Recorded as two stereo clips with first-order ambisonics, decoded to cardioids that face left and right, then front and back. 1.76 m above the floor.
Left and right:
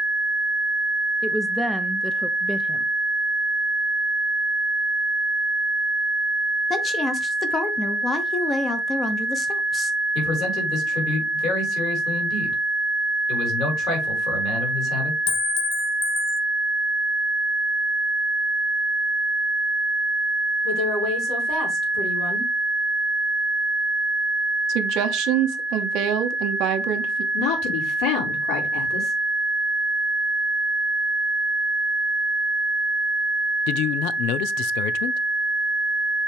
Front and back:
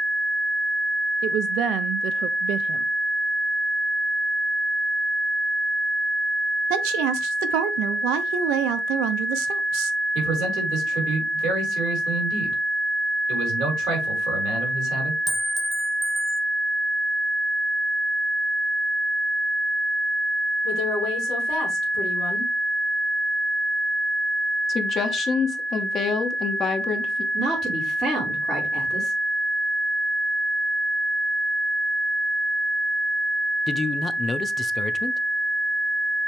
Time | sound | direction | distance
1.2 | a woman speaking | straight behind | 0.5 m
6.7 | a woman speaking | 160° left | 1.0 m
10.2 | a man speaking | 135° left | 4 m
15.3 | a clink | 90° left | 1.2 m
20.6 | a woman speaking | 40° left | 3 m
24.7 | a woman speaking | 60° right | 1.3 m
27.3 | a woman speaking | 110° left | 4.5 m
33.7 | a man speaking | 75° left | 0.6 m